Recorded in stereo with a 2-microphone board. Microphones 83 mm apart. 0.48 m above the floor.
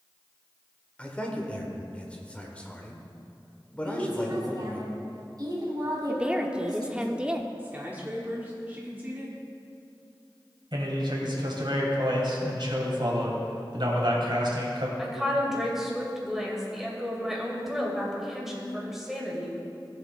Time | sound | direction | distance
1.0 | a man speaking | 15° left (ahead or behind) | 1.4 m
3.8 | a woman speaking | 55° right (ahead or behind) | 3 m
6.1 | a woman speaking | 10° right (ahead or behind) | 0.7 m
7.6 | a man speaking | 20° right (ahead or behind) | 1.4 m
10.7 | a man speaking | 65° right (ahead or behind) | 2.5 m
15.0 | a woman speaking | 5° right (ahead or behind) | 2.5 m